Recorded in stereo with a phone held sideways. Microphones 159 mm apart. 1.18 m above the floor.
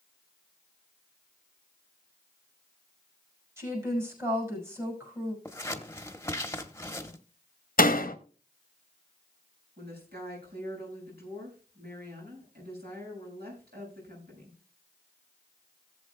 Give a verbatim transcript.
She had been scalded so cruel. When the sky cleared, only the dwarf, Mariana, and Desire were left of the company.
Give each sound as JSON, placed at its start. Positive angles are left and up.
{"t": 3.6, "sound": "a woman speaking", "side_deg": -15, "distance_m": 6.0}
{"t": 5.5, "sound": "scissors", "side_deg": 15, "distance_m": 1.0}
{"t": 7.8, "sound": "a door slam", "side_deg": 65, "distance_m": 0.9}
{"t": 9.8, "sound": "a woman speaking", "side_deg": -85, "distance_m": 7.5}